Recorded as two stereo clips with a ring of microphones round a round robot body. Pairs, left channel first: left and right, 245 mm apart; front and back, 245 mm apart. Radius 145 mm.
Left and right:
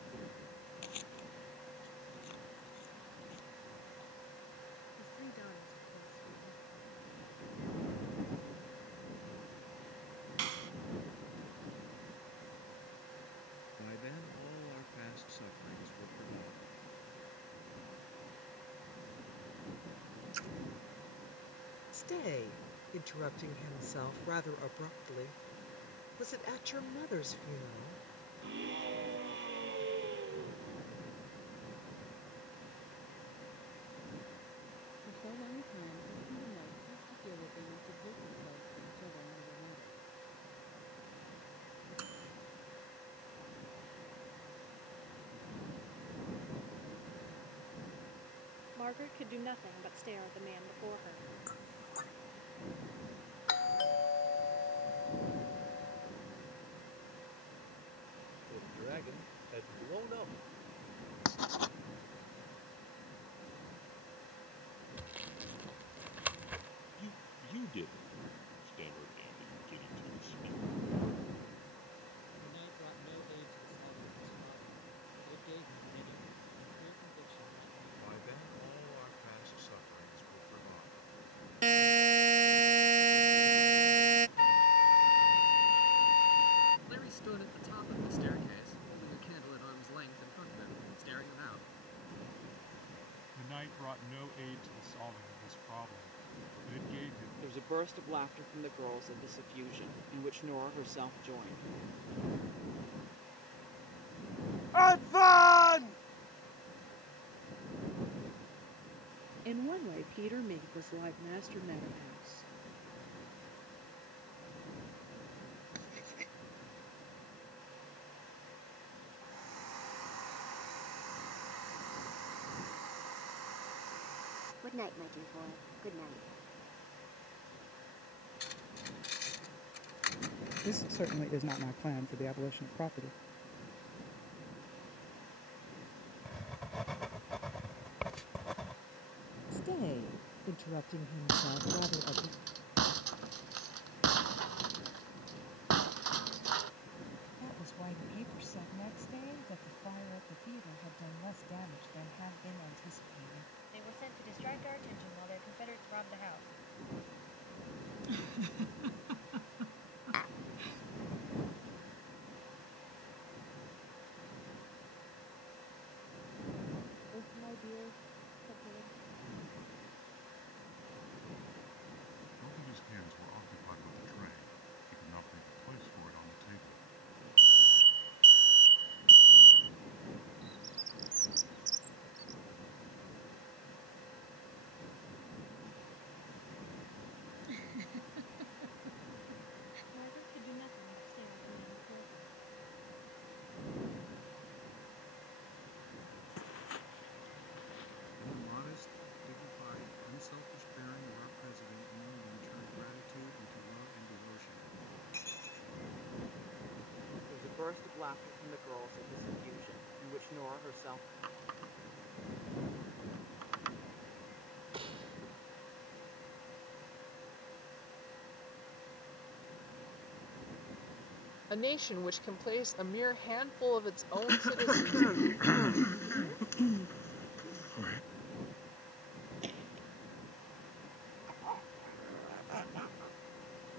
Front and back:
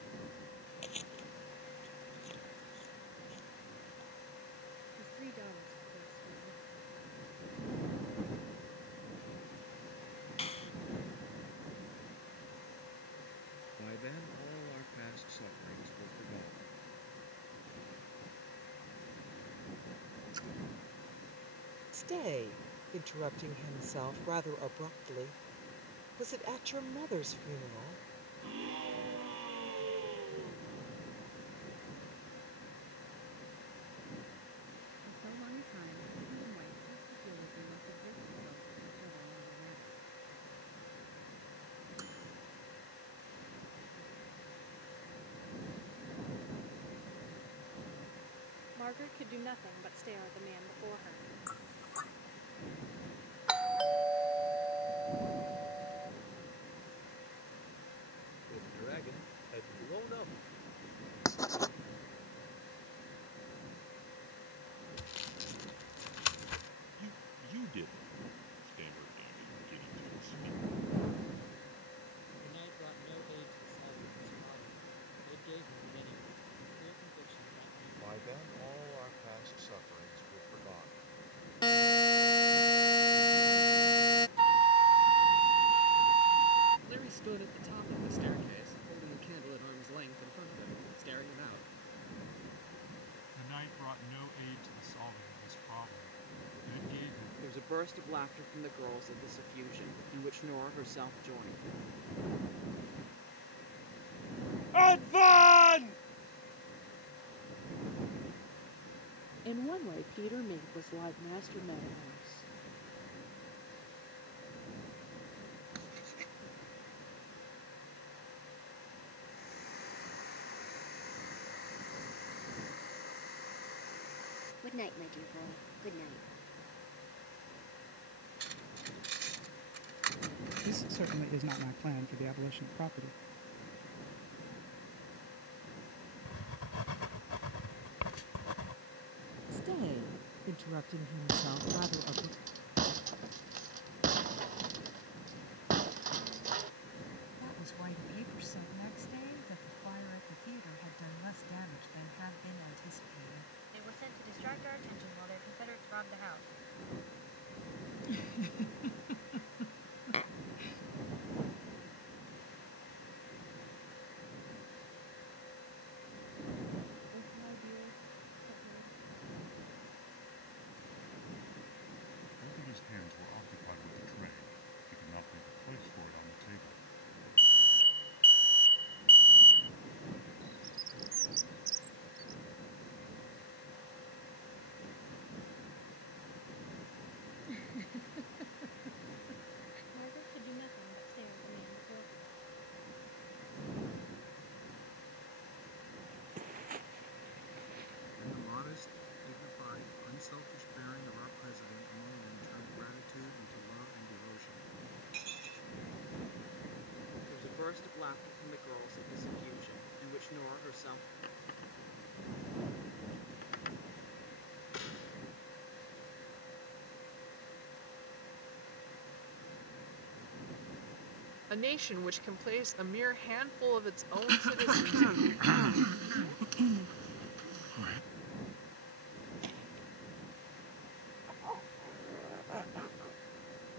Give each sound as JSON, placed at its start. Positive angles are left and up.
{"t": 0.8, "sound": "chewing", "azimuth_deg": 65}
{"t": 5.0, "sound": "a woman speaking", "azimuth_deg": 125}
{"t": 10.4, "sound": "a clap", "azimuth_deg": -70}
{"t": 13.8, "sound": "a man speaking", "azimuth_deg": 40}
{"t": 20.3, "sound": "a splash", "azimuth_deg": -105}
{"t": 21.9, "sound": "a woman speaking", "azimuth_deg": 120}
{"t": 28.4, "sound": "a scream", "azimuth_deg": -135}
{"t": 35.0, "sound": "a woman speaking", "azimuth_deg": 160}
{"t": 42.0, "sound": "a microwave", "azimuth_deg": -100}
{"t": 48.8, "sound": "a woman speaking", "azimuth_deg": -140}
{"t": 51.5, "sound": "knocking", "azimuth_deg": 30}
{"t": 53.5, "sound": "a doorbell", "azimuth_deg": 95}
{"t": 58.5, "sound": "a man speaking", "azimuth_deg": -40}
{"t": 61.2, "sound": "writing", "azimuth_deg": 80}
{"t": 65.0, "sound": "sawing", "azimuth_deg": -5}
{"t": 67.0, "sound": "a man speaking", "azimuth_deg": 155}
{"t": 72.4, "sound": "a man speaking", "azimuth_deg": 40}
{"t": 78.0, "sound": "a man speaking", "azimuth_deg": 110}
{"t": 81.6, "sound": "a buzzer", "azimuth_deg": -60}
{"t": 84.4, "sound": "a flute", "azimuth_deg": 120}
{"t": 86.9, "sound": "a man speaking", "azimuth_deg": 120}
{"t": 93.3, "sound": "a man speaking", "azimuth_deg": 0}
{"t": 97.4, "sound": "a woman speaking", "azimuth_deg": -140}
{"t": 104.7, "sound": "a shout", "azimuth_deg": 25}
{"t": 109.5, "sound": "a woman speaking", "azimuth_deg": -60}
{"t": 115.8, "sound": "writing", "azimuth_deg": -150}
{"t": 119.2, "sound": "a hair dryer", "azimuth_deg": -55}
{"t": 124.6, "sound": "a woman speaking", "azimuth_deg": -20}
{"t": 128.4, "sound": "cutlery clinking", "azimuth_deg": 135}
{"t": 130.7, "sound": "a man speaking", "azimuth_deg": 170}
{"t": 136.2, "sound": "writing", "azimuth_deg": 0}
{"t": 139.5, "sound": "a woman speaking", "azimuth_deg": 145}
{"t": 141.3, "sound": "breaking glass", "azimuth_deg": -115}
{"t": 147.4, "sound": "a woman speaking", "azimuth_deg": 25}
{"t": 153.7, "sound": "a woman speaking", "azimuth_deg": 150}
{"t": 157.9, "sound": "a giggle", "azimuth_deg": -60}
{"t": 160.1, "sound": "tapping", "azimuth_deg": 65}
{"t": 167.1, "sound": "a woman speaking", "azimuth_deg": 170}
{"t": 172.4, "sound": "a man speaking", "azimuth_deg": 50}
{"t": 177.4, "sound": "an alarm", "azimuth_deg": -80}
{"t": 180.4, "sound": "a bird", "azimuth_deg": -135}
{"t": 187.3, "sound": "a giggle", "azimuth_deg": -85}
{"t": 189.9, "sound": "a woman speaking", "azimuth_deg": 40}
{"t": 196.0, "sound": "footsteps", "azimuth_deg": 120}
{"t": 198.2, "sound": "a man speaking", "azimuth_deg": 35}
{"t": 205.1, "sound": "dishes clattering", "azimuth_deg": 170}
{"t": 207.3, "sound": "a woman speaking", "azimuth_deg": -10}
{"t": 211.2, "sound": "a running tap", "azimuth_deg": -60}
{"t": 214.7, "sound": "a gunshot", "azimuth_deg": -25}
{"t": 221.5, "sound": "a woman speaking", "azimuth_deg": 160}
{"t": 224.2, "sound": "throat clearing", "azimuth_deg": 170}
{"t": 229.4, "sound": "a gunshot", "azimuth_deg": -150}
{"t": 231.3, "sound": "a zipper", "azimuth_deg": -95}